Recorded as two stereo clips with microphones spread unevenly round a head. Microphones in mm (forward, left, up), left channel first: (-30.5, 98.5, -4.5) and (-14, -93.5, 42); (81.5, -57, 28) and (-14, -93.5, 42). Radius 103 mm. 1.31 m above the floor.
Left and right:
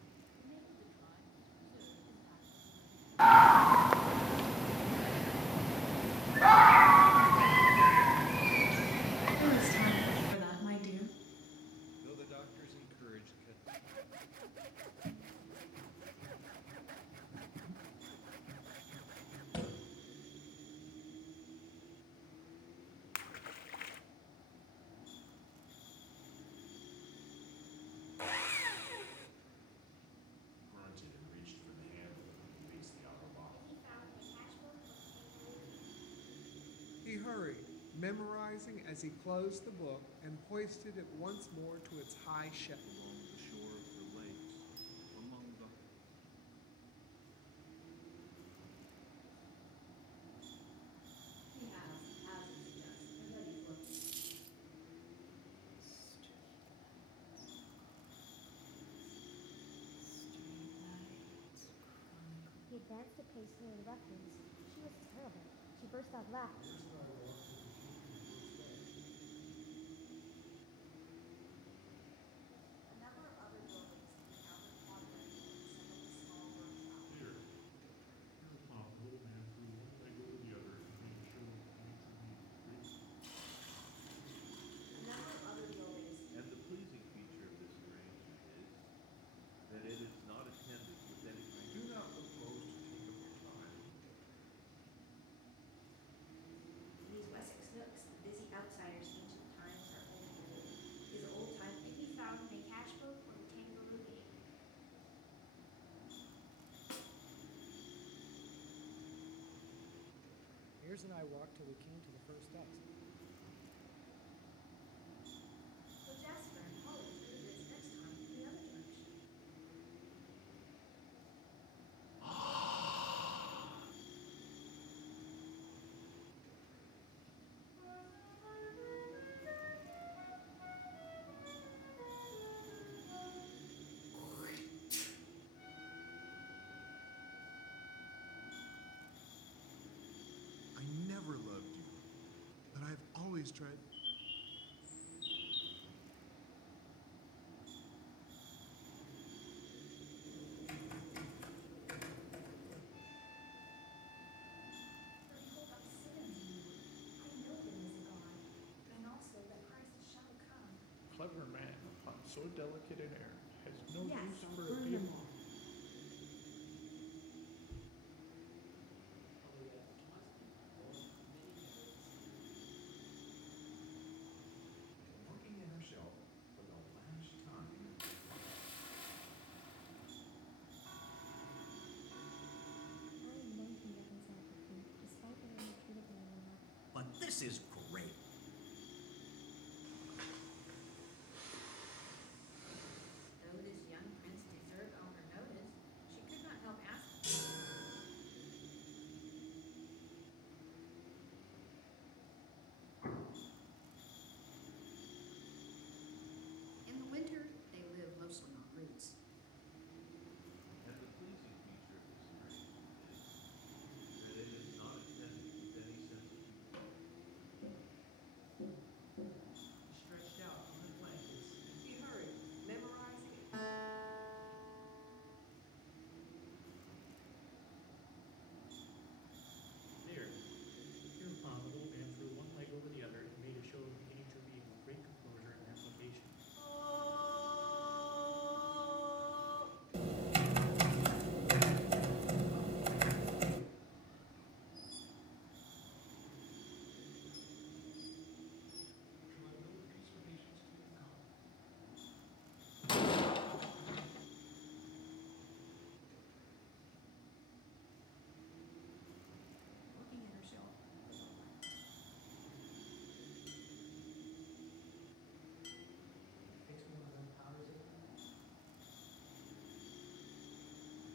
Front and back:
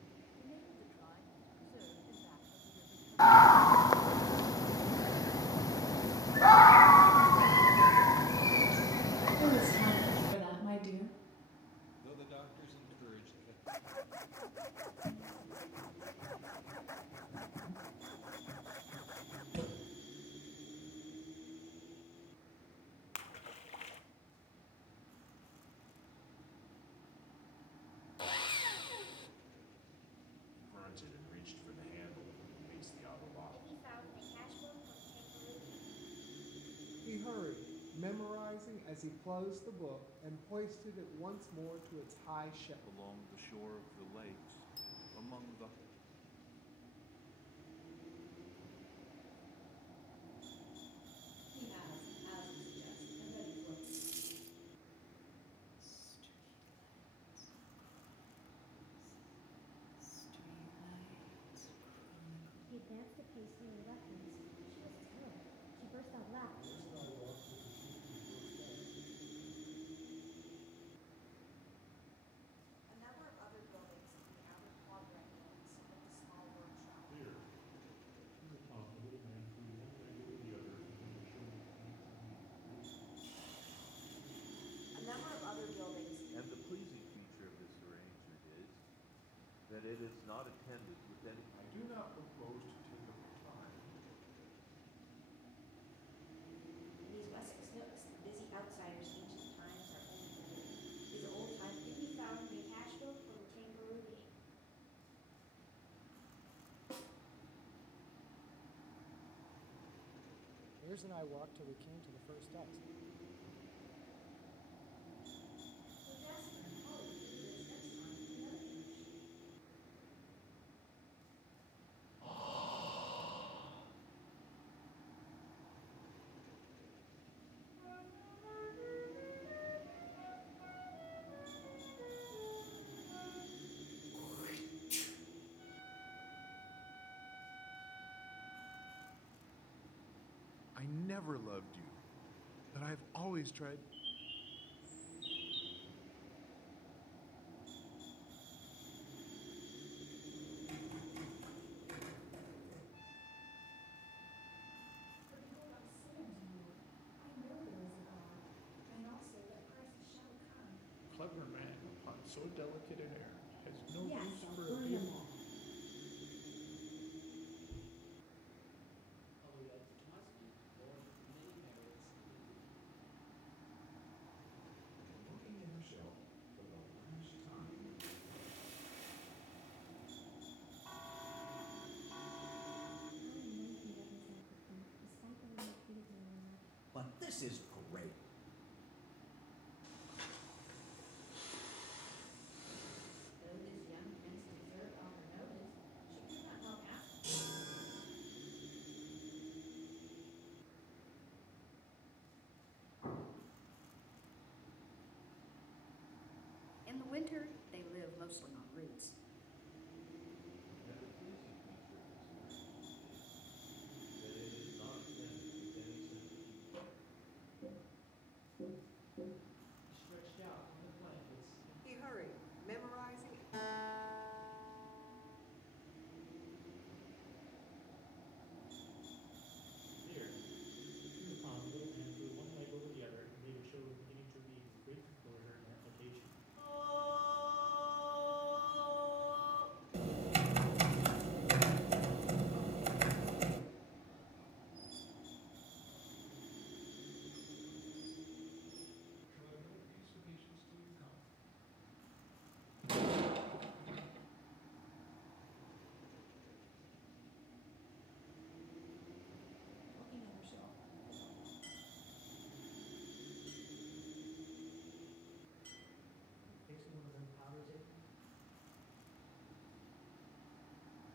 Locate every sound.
0.4 s a woman speaking: 40° right, 2 m
3.2 s a scream: 20° left, 0.5 m
9.4 s a woman speaking: 65° left, 3 m
12.0 s a man speaking: 45° left, 1.6 m
13.7 s scissors: 35° right, 0.6 m
19.5 s a thud: 165° left, 3.5 m
23.1 s a splash: 50° left, 0.7 m
28.2 s sawing: 30° left, 0.7 m
30.6 s a man speaking: 20° right, 4 m
33.5 s a man speaking: 20° right, 5.5 m
37.0 s a woman speaking: 130° left, 1.1 m
42.9 s a man speaking: 50° right, 1.4 m
44.8 s a bicycle bell: 15° right, 3.5 m
51.5 s a woman speaking: 35° left, 4.5 m
53.8 s a dropped coin: 115° right, 1.3 m
55.8 s whispering: 35° left, 2 m
62.7 s a woman speaking: 165° left, 1.1 m
66.6 s a man speaking: 55° left, 6 m
72.9 s a woman speaking: 20° left, 4 m
77.1 s a man speaking: 100° left, 2 m
83.2 s tearing paper: 160° left, 3.5 m
84.9 s a woman speaking: 35° right, 5 m
86.3 s a man speaking: 35° right, 1.2 m
91.5 s a man speaking: 45° left, 3 m
97.0 s a woman speaking: 45° left, 5.5 m
101.8 s a man speaking: 90° left, 4.5 m
106.9 s a snare drum: 90° left, 2.5 m
110.8 s a man speaking: 125° right, 0.8 m
116.1 s a woman speaking: 125° left, 4 m
122.2 s breathing: 80° left, 1.1 m
127.8 s a flute: 120° left, 9 m
134.1 s throat clearing: 20° left, 2 m
135.5 s a trumpet: 115° left, 7 m
140.8 s a man speaking: 55° right, 0.7 m
143.9 s a bird: 165° left, 1.1 m
150.3 s typing on a keyboard: 145° left, 3.5 m
152.9 s a trumpet: 30° left, 1.7 m
155.3 s a woman speaking: 125° left, 7 m
161.0 s a man speaking: 40° left, 1.5 m
164.0 s a woman speaking: 50° left, 1.3 m
167.7 s a thud: 25° right, 1.2 m
169.3 s a woman speaking: 35° left, 4 m
175.0 s a man speaking: 140° left, 6.5 m
178.0 s a splash: 160° left, 2.5 m
180.8 s a buzzer: 60° right, 2 m
183.2 s a woman speaking: 155° left, 1.2 m
185.6 s a snare drum: 40° right, 5.5 m
186.9 s a man speaking: 85° left, 1.6 m
189.8 s breathing: 5° right, 3 m
193.4 s a woman speaking: 135° left, 3.5 m
197.2 s a chime: 125° left, 5.5 m
203.0 s an explosion: 50° left, 1.0 m
206.9 s a woman speaking: 50° right, 2.5 m
210.8 s a man speaking: 90° left, 2 m
216.7 s tapping: 90° left, 6.5 m
219.9 s a man speaking: 65° left, 2.5 m
221.8 s a woman speaking: 40° right, 3.5 m
223.5 s a guitar: 10° left, 5.5 m
230.1 s a man speaking: 130° left, 3 m
236.6 s singing: 30° left, 1.5 m
239.9 s typing on a keyboard: 150° right, 1.4 m
243.7 s a squeak: 120° left, 8.5 m
249.2 s a man speaking: 115° left, 8.5 m
252.8 s a door slam: 165° left, 0.6 m
259.7 s a man speaking: 60° left, 3 m
261.6 s a clink: 100° left, 4 m
266.4 s a man speaking: 105° left, 7.5 m